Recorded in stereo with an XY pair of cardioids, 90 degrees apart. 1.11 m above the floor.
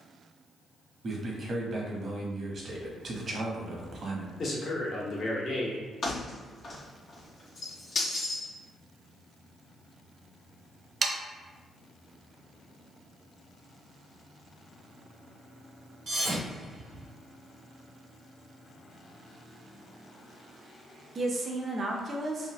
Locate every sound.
1.0 s a man speaking: 45° right, 1.0 m
4.4 s a man speaking: 50° left, 1.3 m
6.0 s keys jangling: 55° left, 1.1 m
11.0 s sawing: 45° right, 0.6 m
16.1 s a thud: 65° right, 1.2 m
21.1 s a woman speaking: 45° right, 0.8 m